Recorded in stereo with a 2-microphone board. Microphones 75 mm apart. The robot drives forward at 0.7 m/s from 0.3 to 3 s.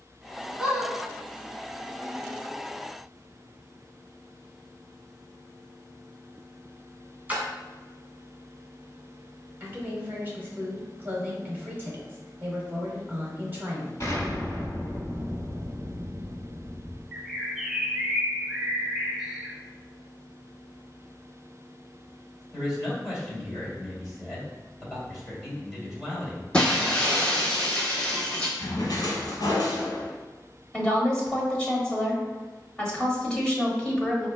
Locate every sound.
0.6 s a squeak: 10° right (ahead or behind), 1.0 m; by 0.9 s 15° right (ahead or behind), 0.8 m
7.3 s a splash: 20° right (ahead or behind), 0.9 m
9.6 s a woman speaking: 30° right (ahead or behind), 1.1 m
14.0 s an explosion: 40° left (ahead or behind), 1.8 m
17.1 s a bird: 10° right (ahead or behind), 0.9 m
22.5 s a man speaking: 5° right (ahead or behind), 1.5 m
26.5 s breaking glass: 15° left (ahead or behind), 1.4 m
28.6 s a splash: 60° left (ahead or behind), 1.1 m
30.7 s a woman speaking: 5° left (ahead or behind), 1.1 m